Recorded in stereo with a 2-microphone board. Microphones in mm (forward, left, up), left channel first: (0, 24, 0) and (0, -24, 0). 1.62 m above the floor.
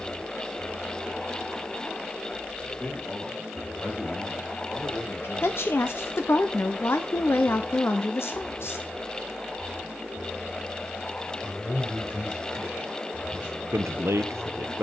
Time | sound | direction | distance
2.8 | a man speaking | 50° left (ahead or behind) | 4 m
5.4 | a woman speaking | 65° left (ahead or behind) | 0.6 m
11.4 | a man speaking | 55° left (ahead or behind) | 6 m
13.7 | a man speaking | 85° right | 0.8 m